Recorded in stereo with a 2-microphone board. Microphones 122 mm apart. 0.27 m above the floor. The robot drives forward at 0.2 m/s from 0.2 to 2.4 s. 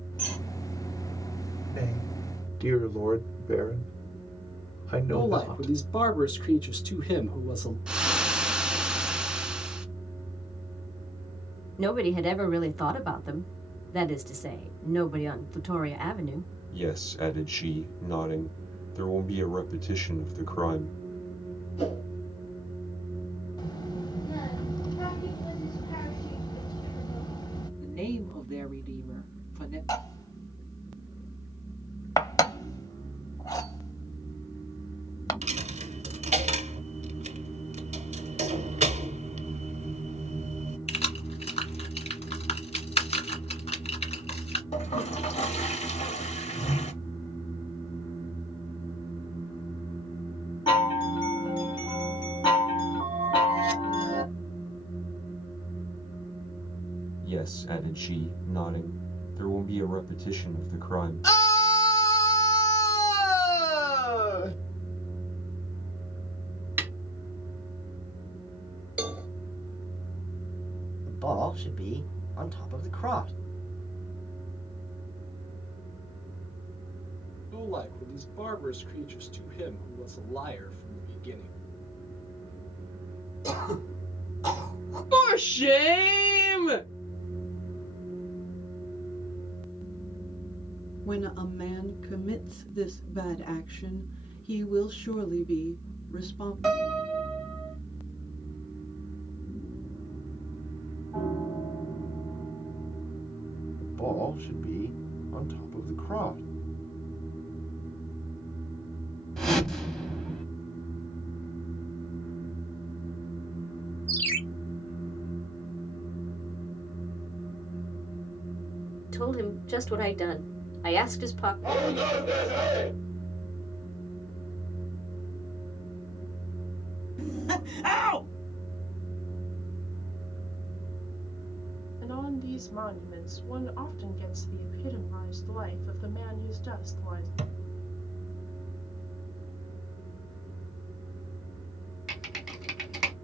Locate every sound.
0.2 s a bird: 10° left (ahead or behind), 2 m
1.7 s a man speaking: 40° left (ahead or behind), 2.5 m; by 5.7 s 35° left (ahead or behind), 2.5 m
5.1 s a man speaking: 40° left (ahead or behind), 2 m
7.9 s frying: 5° right (ahead or behind), 0.5 m
11.8 s a woman speaking: centre (ahead or behind), 1.2 m
16.7 s a man speaking: 30° left (ahead or behind), 1.2 m
21.8 s a whoosh: 55° left (ahead or behind), 1.9 m
23.6 s a child speaking: 35° left (ahead or behind), 0.6 m
27.8 s a woman speaking: 10° left (ahead or behind), 3 m
29.9 s cutlery clinking: 30° left (ahead or behind), 0.6 m
35.4 s a dropped coin: 75° right (ahead or behind), 0.7 m
40.9 s keys jangling: 55° left (ahead or behind), 1.6 m
44.7 s a toilet flushing: 65° left (ahead or behind), 0.9 m
50.7 s a chime: 40° left (ahead or behind), 3.5 m
57.2 s a man speaking: 35° left (ahead or behind), 1.3 m
61.2 s a scream: 30° left (ahead or behind), 1.1 m
66.8 s a snare drum: 20° right (ahead or behind), 0.7 m
69.0 s a cowbell: 10° right (ahead or behind), 0.7 m
71.1 s a man speaking: 5° left (ahead or behind), 1.8 m
77.5 s a man speaking: 15° left (ahead or behind), 3 m
83.4 s throat clearing: 35° left (ahead or behind), 2.5 m
85.1 s a shout: 40° left (ahead or behind), 3 m
91.0 s a woman speaking: 45° left (ahead or behind), 2.5 m
96.6 s a piano: centre (ahead or behind), 1.3 m
101.1 s a piano: 20° left (ahead or behind), 3 m
103.8 s a man speaking: 15° left (ahead or behind), 1.3 m
109.4 s a whoosh: 5° left (ahead or behind), 1.0 m
114.1 s a ringtone: 15° left (ahead or behind), 2.0 m
119.1 s a woman speaking: 25° left (ahead or behind), 1.6 m
121.6 s a shout: 10° right (ahead or behind), 1.7 m
127.2 s laughter: 5° left (ahead or behind), 2.5 m
132.0 s a woman speaking: 30° left (ahead or behind), 2 m
137.4 s a thud: 65° right (ahead or behind), 0.9 m
142.1 s typing on a keyboard: centre (ahead or behind), 1.8 m